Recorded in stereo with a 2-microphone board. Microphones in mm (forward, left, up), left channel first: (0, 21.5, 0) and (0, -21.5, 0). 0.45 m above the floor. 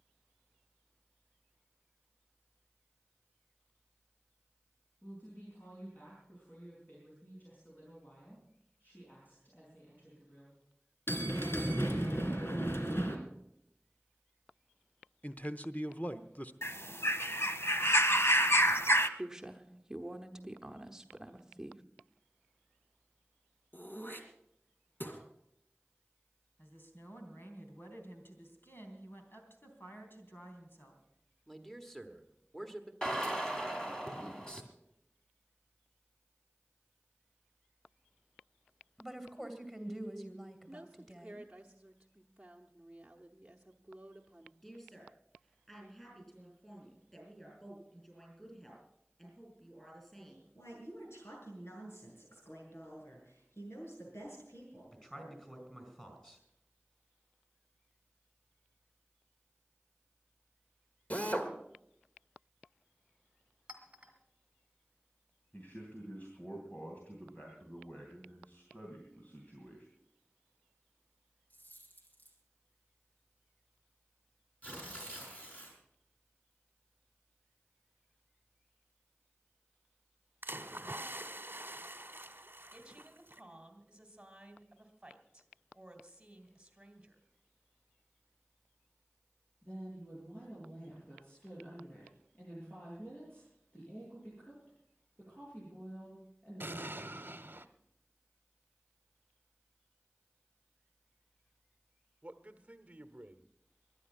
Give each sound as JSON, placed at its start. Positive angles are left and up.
{"t": 5.0, "sound": "a woman speaking", "side_deg": 45, "distance_m": 5.5}
{"t": 11.1, "sound": "a bell", "side_deg": 65, "distance_m": 2.5}
{"t": 15.2, "sound": "a man speaking", "side_deg": 35, "distance_m": 0.8}
{"t": 16.6, "sound": "a bird", "side_deg": 70, "distance_m": 0.8}
{"t": 19.2, "sound": "a woman speaking", "side_deg": -15, "distance_m": 1.1}
{"t": 23.7, "sound": "throat clearing", "side_deg": 50, "distance_m": 2.0}
{"t": 26.6, "sound": "a woman speaking", "side_deg": 55, "distance_m": 3.5}
{"t": 31.5, "sound": "a man speaking", "side_deg": 5, "distance_m": 1.5}
{"t": 33.0, "sound": "a drill", "side_deg": 15, "distance_m": 2.0}
{"t": 39.0, "sound": "a woman speaking", "side_deg": 0, "distance_m": 2.5}
{"t": 40.7, "sound": "a woman speaking", "side_deg": -15, "distance_m": 1.1}
{"t": 44.6, "sound": "a woman speaking", "side_deg": 10, "distance_m": 7.5}
{"t": 50.5, "sound": "a woman speaking", "side_deg": 75, "distance_m": 7.0}
{"t": 54.9, "sound": "a man speaking", "side_deg": 15, "distance_m": 4.5}
{"t": 61.1, "sound": "a drill", "side_deg": 30, "distance_m": 1.6}
{"t": 63.7, "sound": "a clink", "side_deg": -25, "distance_m": 2.0}
{"t": 65.5, "sound": "a man speaking", "side_deg": 40, "distance_m": 2.5}
{"t": 71.5, "sound": "a dropped coin", "side_deg": 40, "distance_m": 3.5}
{"t": 74.6, "sound": "tearing paper", "side_deg": 30, "distance_m": 6.0}
{"t": 80.4, "sound": "a splash", "side_deg": -50, "distance_m": 1.1}
{"t": 82.7, "sound": "a woman speaking", "side_deg": -15, "distance_m": 2.5}
{"t": 89.6, "sound": "a woman speaking", "side_deg": 30, "distance_m": 8.5}
{"t": 96.6, "sound": "an explosion", "side_deg": -55, "distance_m": 0.7}
{"t": 102.2, "sound": "a man speaking", "side_deg": -35, "distance_m": 1.1}